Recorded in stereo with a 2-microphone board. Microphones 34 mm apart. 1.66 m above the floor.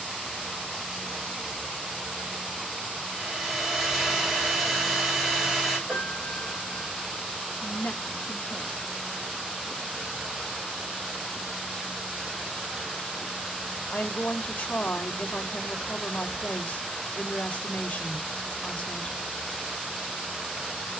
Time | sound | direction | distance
3.1 | a hair dryer | 5° right (ahead or behind) | 7 m
5.9 | a piano | 15° right (ahead or behind) | 8.5 m
7.6 | a woman speaking | 75° left (ahead or behind) | 2.5 m
13.9 | a woman speaking | 60° left (ahead or behind) | 3 m